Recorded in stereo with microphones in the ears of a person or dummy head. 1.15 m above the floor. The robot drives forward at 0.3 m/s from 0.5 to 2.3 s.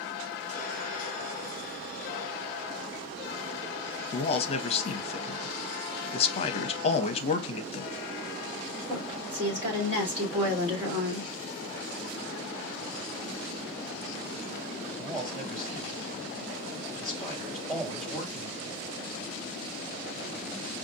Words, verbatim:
The walls never seem thick. The spider is always working at them. See, it's got a nasty boil under her arm. The walls never seem thick. The spider is always working at them.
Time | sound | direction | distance
4.1 | a man speaking | 30° left (ahead or behind) | 0.7 m
8.9 | a woman speaking | 30° right (ahead or behind) | 3 m
15.0 | a man speaking | 30° right (ahead or behind) | 4 m